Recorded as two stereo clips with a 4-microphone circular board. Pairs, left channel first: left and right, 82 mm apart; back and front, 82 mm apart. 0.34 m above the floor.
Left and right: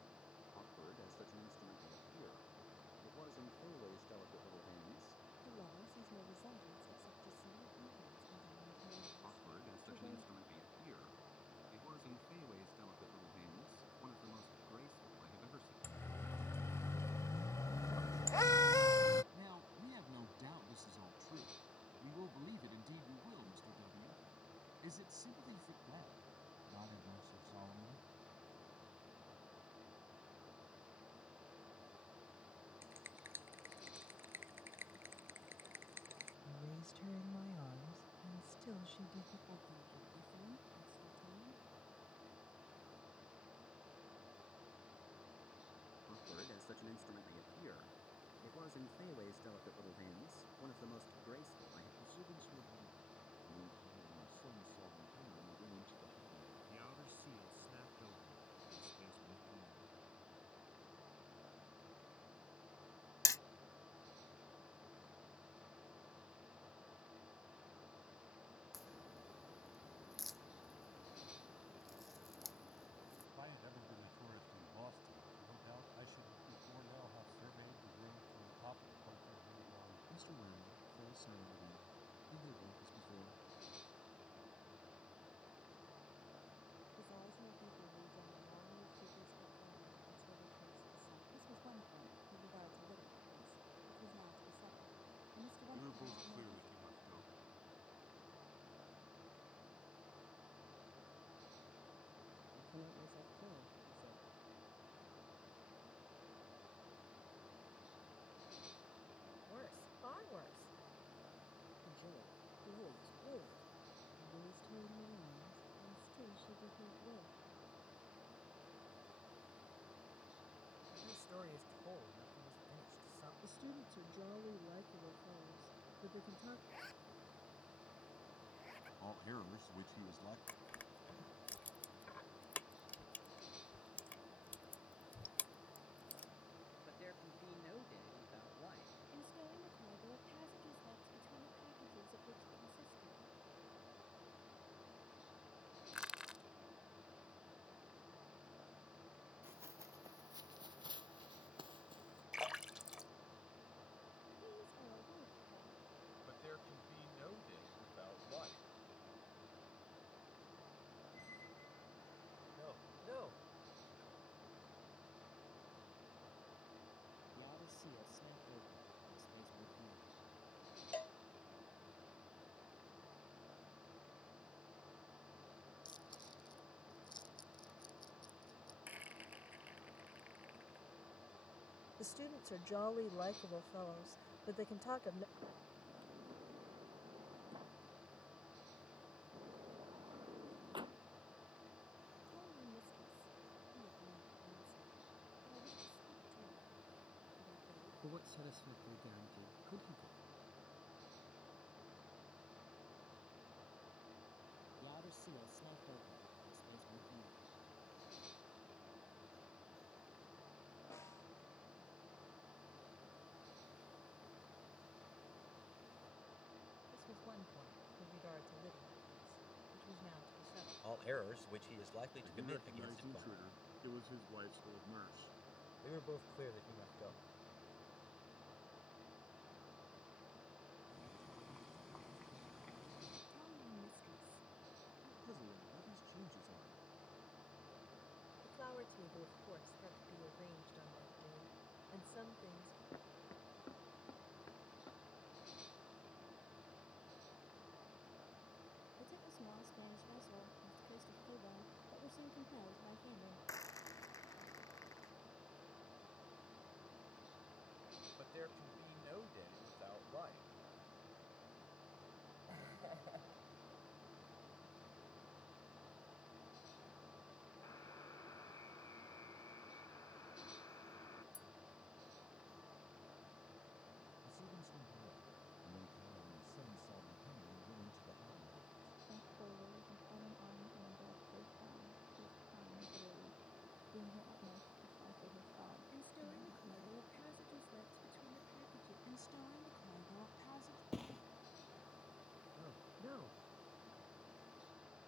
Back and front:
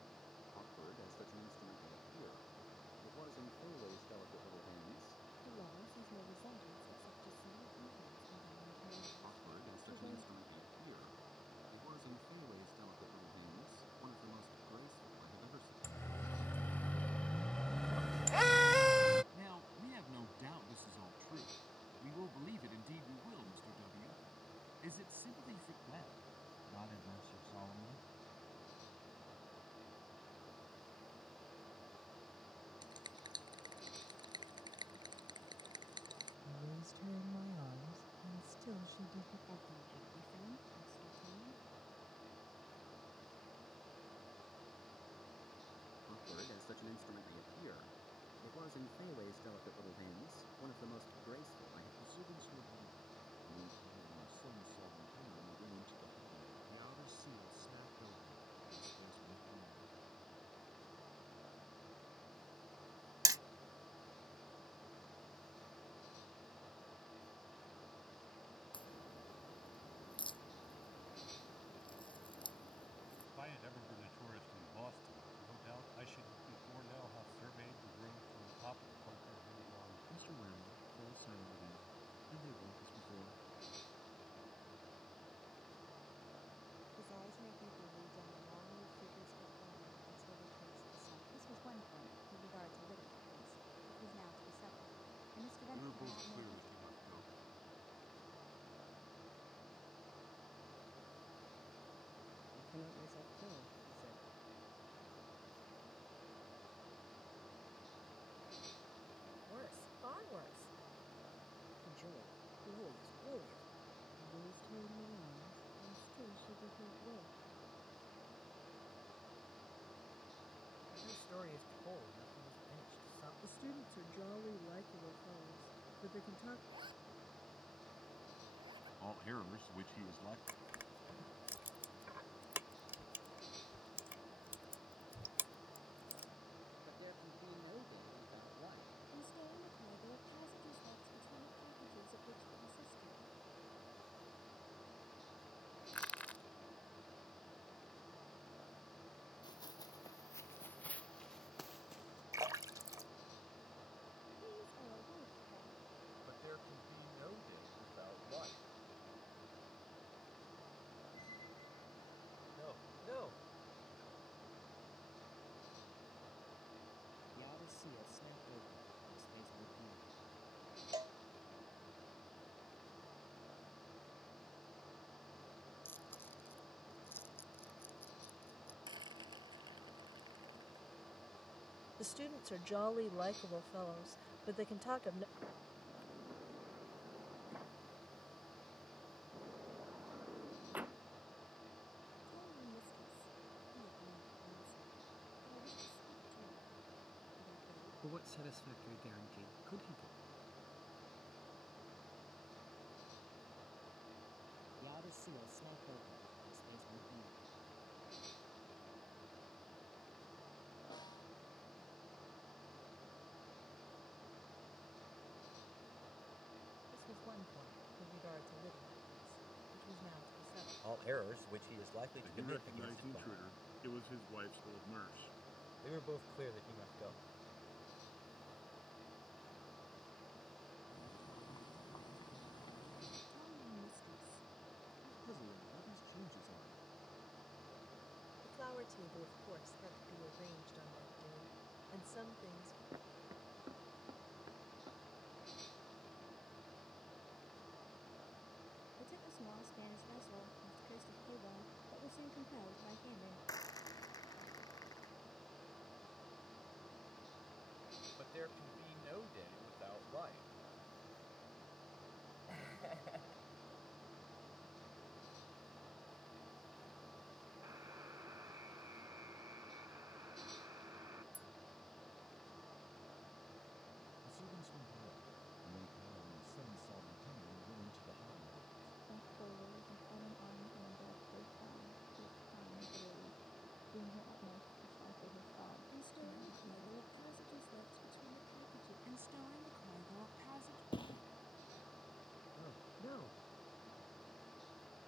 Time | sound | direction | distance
0.6 | a man speaking | 135° left | ?
5.4 | a woman speaking | 145° left | ?
9.2 | a man speaking | 15° right | ?
15.8 | a siren | 135° left | ?
19.3 | a man speaking | 65° right | ?
25.9 | a man speaking | 105° right | ?
32.8 | a finger snap | 30° right | ?
36.5 | a woman speaking | 10° left | ?
39.5 | a woman speaking | 100° right | ?
46.1 | a man speaking | 140° left | ?
52.0 | a man speaking | 15° left | ?
56.7 | a man speaking | 25° right | ?
63.2 | hammering | 40° left | ?
68.7 | a crack | straight behind | ?
73.4 | a man speaking | 85° right | ?
80.1 | a man speaking | 110° left | ?
87.0 | a woman speaking | 90° left | ?
91.3 | a woman speaking | 100° right | ?
95.7 | a man speaking | 45° right | ?
102.5 | a man speaking | 90° right | ?
109.5 | a woman speaking | 25° left | ?
111.8 | a man speaking | 85° left | ?
114.2 | a woman speaking | 110° left | ?
120.9 | a man speaking | 120° right | ?
123.4 | a woman speaking | 120° right | ?
126.7 | a zipper | straight ahead | ?
129.0 | a man speaking | 105° left | ?
130.5 | crushing | 40° left | ?
136.9 | a man speaking | 15° left | ?
139.1 | a woman speaking | 165° right | ?
145.9 | crushing | 155° right | ?
149.4 | running footsteps | 155° right | ?
152.3 | a splash | 15° right | ?
154.3 | a woman speaking | 110° left | ?
156.3 | a man speaking | 20° left | ?
161.1 | a squeak | 145° left | ?
162.6 | a man speaking | 120° right | ?
167.3 | a man speaking | 125° left | ?
170.9 | a cowbell | 20° left | ?
175.8 | chewing | 115° left | ?
178.9 | a rattle | 20° right | ?
182.0 | a woman speaking | 80° left | ?
185.3 | a sliding door | 70° right | ?
192.3 | a woman speaking | 170° right | ?
198.0 | a man speaking | 95° right | ?
204.8 | a man speaking | 55° left | ?
210.9 | a snare drum | 145° left | ?
216.9 | a woman speaking | 30° right | ?
220.8 | a man speaking | 10° left | ?
222.2 | a man speaking | 115° right | ?
225.8 | a man speaking | 85° left | ?
230.9 | boiling | 175° left | ?
233.3 | a woman speaking | 20° right | ?
235.0 | a man speaking | 135° right | ?
238.4 | a woman speaking | 100° left | ?
242.9 | footsteps | 45° left | ?
249.0 | a woman speaking | 120° left | ?
253.5 | a rattle | 135° left | ?
258.2 | a man speaking | 60° right | ?
262.5 | laughter | 95° right | ?
267.6 | a buzzer | 50° left | ?
271.3 | a clink | 65° left | ?
274.2 | a man speaking | 85° left | ?
279.1 | a woman speaking | 135° right | ?
285.9 | a woman speaking | 160° left | ?
289.1 | a woman speaking | 55° left | ?
290.9 | a thud | 175° right | ?
292.6 | a man speaking | 145° right | ?